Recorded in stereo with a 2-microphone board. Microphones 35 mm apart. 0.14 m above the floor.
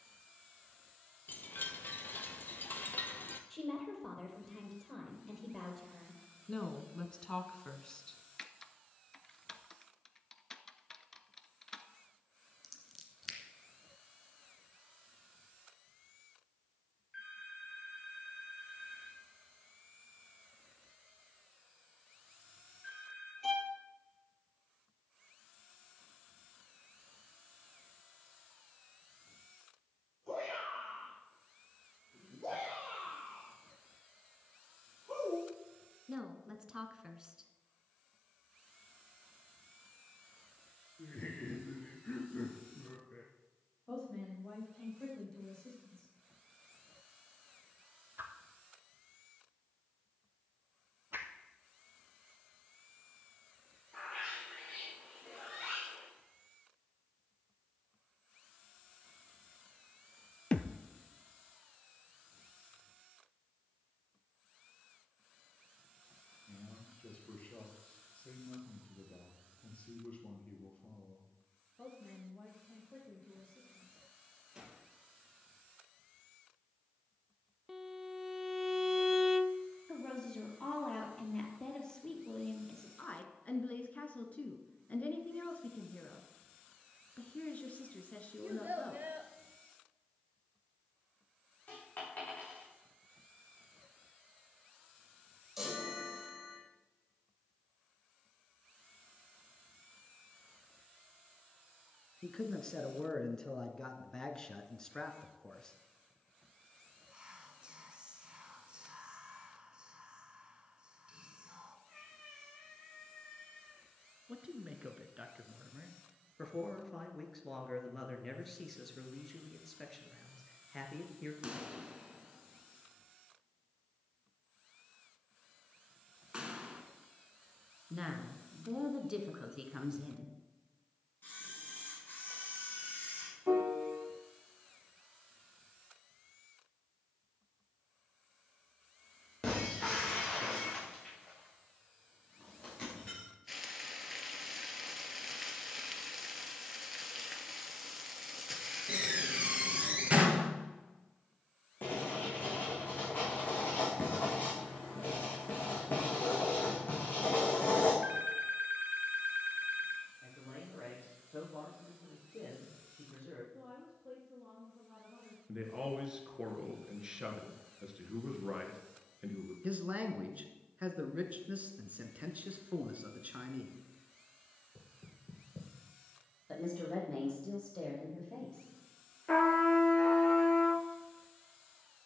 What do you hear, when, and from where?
1.3 s a chime: 60° left (ahead or behind), 1.0 m
3.5 s a woman speaking: 5° left (ahead or behind), 3 m
6.5 s a woman speaking: 20° left (ahead or behind), 1.4 m
8.4 s typing on a keyboard: 15° left (ahead or behind), 0.8 m
12.6 s scissors: 5° left (ahead or behind), 1.9 m
17.1 s a phone ringing: 5° left (ahead or behind), 5.5 m
23.4 s a violin: centre (ahead or behind), 2 m
30.3 s a shout: 20° left (ahead or behind), 7 m
36.1 s a woman speaking: 20° right (ahead or behind), 1.4 m
41.0 s laughter: 35° left (ahead or behind), 2 m
43.9 s a woman speaking: 25° left (ahead or behind), 6 m
48.2 s a whoosh: 75° right (ahead or behind), 1.4 m
53.9 s a bird: 25° left (ahead or behind), 5.5 m
60.5 s a thud: 30° left (ahead or behind), 0.7 m
66.5 s a man speaking: 45° left (ahead or behind), 3.5 m
71.8 s a woman speaking: 25° left (ahead or behind), 6 m
74.5 s a gunshot: 15° right (ahead or behind), 3.5 m
77.7 s a violin: 10° right (ahead or behind), 0.7 m
79.9 s a woman speaking: 20° left (ahead or behind), 3 m
83.0 s a woman speaking: 40° left (ahead or behind), 1.7 m
88.4 s a child speaking: 60° right (ahead or behind), 1.6 m
91.7 s a dropped coin: 45° left (ahead or behind), 6.5 m
95.6 s a chime: 5° right (ahead or behind), 6 m
102.2 s a man speaking: 20° left (ahead or behind), 1.5 m
107.1 s whispering: 25° right (ahead or behind), 1.3 m
111.9 s a cat meowing: 15° left (ahead or behind), 3.5 m
114.3 s a man speaking: 30° right (ahead or behind), 1.5 m
116.4 s a man speaking: 5° left (ahead or behind), 2.5 m
121.4 s a pop: 25° right (ahead or behind), 1.8 m
127.9 s a woman speaking: 15° right (ahead or behind), 1.9 m
131.2 s a camera shutter: 60° left (ahead or behind), 4 m
133.5 s a piano: 55° right (ahead or behind), 2.5 m
139.4 s breaking glass: 30° left (ahead or behind), 7 m
143.5 s frying: 5° right (ahead or behind), 1.6 m
148.9 s a door slam: 35° right (ahead or behind), 2.5 m
151.8 s writing: 60° left (ahead or behind), 4.5 m
158.0 s a phone ringing: 55° right (ahead or behind), 1.7 m
160.2 s a man speaking: 60° left (ahead or behind), 5.5 m
163.5 s a woman speaking: 10° right (ahead or behind), 4.5 m
165.5 s a man speaking: 20° right (ahead or behind), 1.9 m
169.6 s a man speaking: 40° right (ahead or behind), 1.5 m
174.8 s knocking: 25° left (ahead or behind), 2.5 m
176.5 s a woman speaking: 30° left (ahead or behind), 5 m
179.3 s a trumpet: 35° left (ahead or behind), 1.4 m